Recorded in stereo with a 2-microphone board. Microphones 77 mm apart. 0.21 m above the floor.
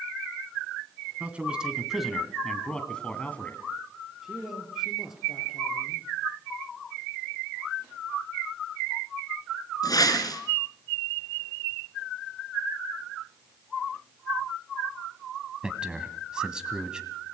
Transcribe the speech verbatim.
Arthur was taken prisoner and brought before Alfred. She will, she must, cried Calvin. Victor, said Scrooge,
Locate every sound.
1.2 s a man speaking: 15° right (ahead or behind), 2 m; by 3.6 s 25° left (ahead or behind), 2.5 m
4.2 s a man speaking: 5° right (ahead or behind), 3.5 m
9.8 s a whoosh: 55° left (ahead or behind), 2 m
15.6 s a man speaking: 10° right (ahead or behind), 1.2 m